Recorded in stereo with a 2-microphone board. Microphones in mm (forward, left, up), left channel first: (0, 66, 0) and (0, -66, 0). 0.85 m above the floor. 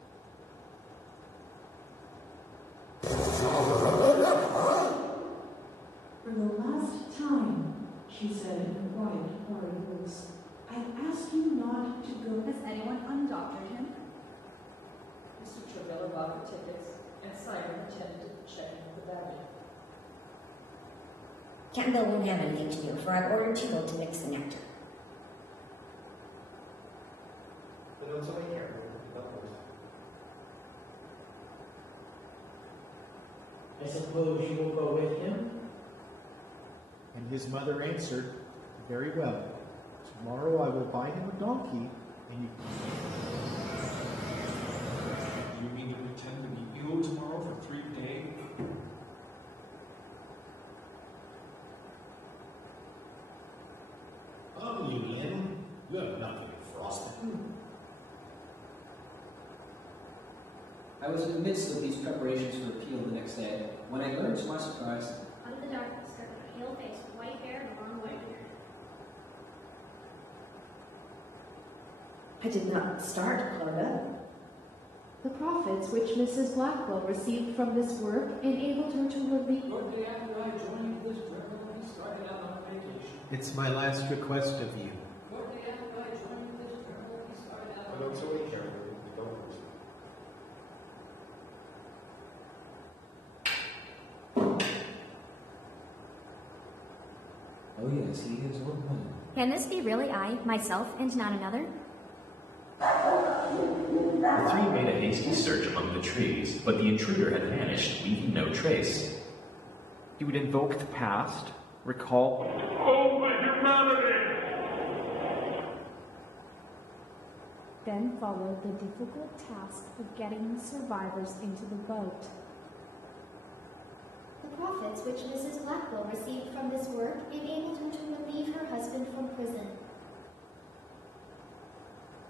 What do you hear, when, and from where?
3.0 s a zipper: 30° left (ahead or behind), 0.8 m
6.2 s a woman speaking: 5° right (ahead or behind), 4 m
12.4 s a woman speaking: 20° right (ahead or behind), 1.2 m
15.4 s a woman speaking: 45° left (ahead or behind), 2.0 m
21.7 s a woman speaking: 50° left (ahead or behind), 1.4 m
28.0 s a man speaking: 70° right (ahead or behind), 2.5 m
33.8 s a woman speaking: 70° left (ahead or behind), 2 m
37.1 s a man speaking: 30° right (ahead or behind), 0.7 m
42.6 s a bird: 5° right (ahead or behind), 3.5 m
45.5 s a man speaking: 45° left (ahead or behind), 1.8 m
48.3 s a squeak: 60° right (ahead or behind), 4 m
54.5 s a man speaking: 40° right (ahead or behind), 3 m
61.0 s a man speaking: 25° right (ahead or behind), 1.9 m
65.4 s a woman speaking: 10° right (ahead or behind), 4.5 m
72.4 s a woman speaking: 60° right (ahead or behind), 2 m
75.2 s a woman speaking: 10° right (ahead or behind), 0.9 m
79.7 s a man speaking: 60° right (ahead or behind), 3 m
83.3 s a man speaking: 20° left (ahead or behind), 0.9 m
85.3 s a man speaking: 70° left (ahead or behind), 4 m
87.9 s a man speaking: 80° left, 3 m
93.5 s tapping: 70° right (ahead or behind), 3 m
97.8 s a man speaking: 45° right (ahead or behind), 1.2 m
99.4 s a woman speaking: 15° right (ahead or behind), 0.6 m
102.8 s a dog barking: 20° left (ahead or behind), 4 m
104.3 s a man speaking: 15° right (ahead or behind), 1.7 m
110.2 s a man speaking: 10° left (ahead or behind), 0.7 m
112.4 s a shout: 55° right (ahead or behind), 1.8 m
117.8 s a woman speaking: 10° left (ahead or behind), 0.5 m
124.4 s a woman speaking: 65° right (ahead or behind), 2.5 m